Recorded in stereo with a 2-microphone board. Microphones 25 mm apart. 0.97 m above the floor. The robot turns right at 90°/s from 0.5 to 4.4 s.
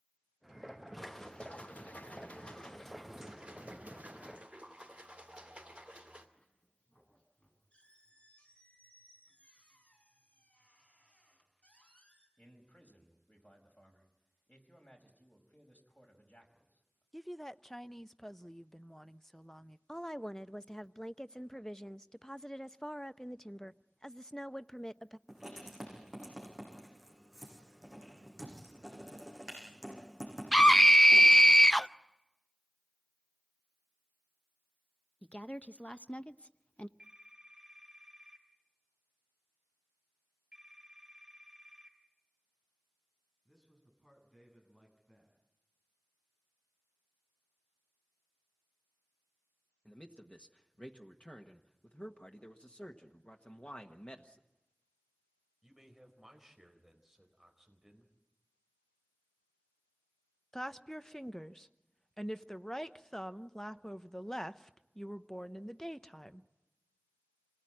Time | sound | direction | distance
0.9 | a splash | 10° right | 2.5 m
6.4 | a squeak | 50° left (ahead or behind) | 6 m
12.4 | a man speaking | 80° left | 5 m
17.1 | a woman speaking | 20° left (ahead or behind) | 0.6 m
19.9 | a woman speaking | 25° left (ahead or behind) | 0.6 m
25.3 | writing | 15° right (ahead or behind) | 9.5 m
30.5 | a scream | 30° left (ahead or behind) | 0.5 m
35.2 | a woman speaking | 55° left (ahead or behind) | 0.8 m
37.0 | a phone ringing | 30° right (ahead or behind) | 5 m
43.5 | a man speaking | 20° left (ahead or behind) | 7.5 m
49.9 | a man speaking | 55° left (ahead or behind) | 1.3 m
55.6 | a man speaking | 15° right (ahead or behind) | 4.5 m
60.5 | a woman speaking | 25° left (ahead or behind) | 0.8 m